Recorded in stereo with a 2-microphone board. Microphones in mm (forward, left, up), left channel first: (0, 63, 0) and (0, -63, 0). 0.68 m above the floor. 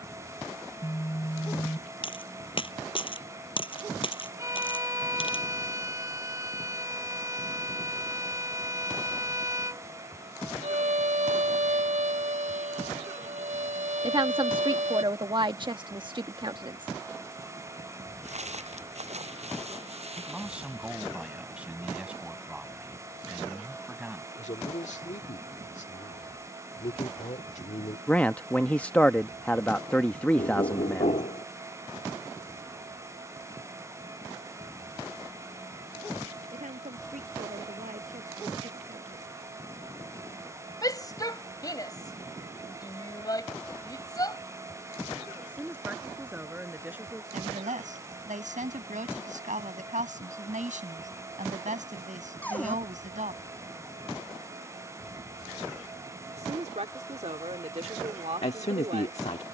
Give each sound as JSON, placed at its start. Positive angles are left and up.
{"t": 0.6, "sound": "a phone buzzing", "side_deg": 30}
{"t": 2.0, "sound": "a dropped coin", "side_deg": 40}
{"t": 4.4, "sound": "a violin", "side_deg": -25}
{"t": 10.6, "sound": "a violin", "side_deg": -70}
{"t": 14.0, "sound": "a woman speaking", "side_deg": -40}
{"t": 18.2, "sound": "footsteps", "side_deg": -60}
{"t": 20.2, "sound": "a man speaking", "side_deg": -10}
{"t": 24.4, "sound": "a man speaking", "side_deg": 70}
{"t": 28.1, "sound": "a man speaking", "side_deg": 10}
{"t": 30.4, "sound": "knocking", "side_deg": 75}
{"t": 36.5, "sound": "a woman speaking", "side_deg": -85}
{"t": 40.8, "sound": "a shout", "side_deg": 30}
{"t": 45.4, "sound": "a woman speaking", "side_deg": -15}
{"t": 47.3, "sound": "a woman speaking", "side_deg": -85}
{"t": 52.4, "sound": "a cupboard door", "side_deg": 10}
{"t": 56.3, "sound": "a woman speaking", "side_deg": -60}
{"t": 58.4, "sound": "a man speaking", "side_deg": 60}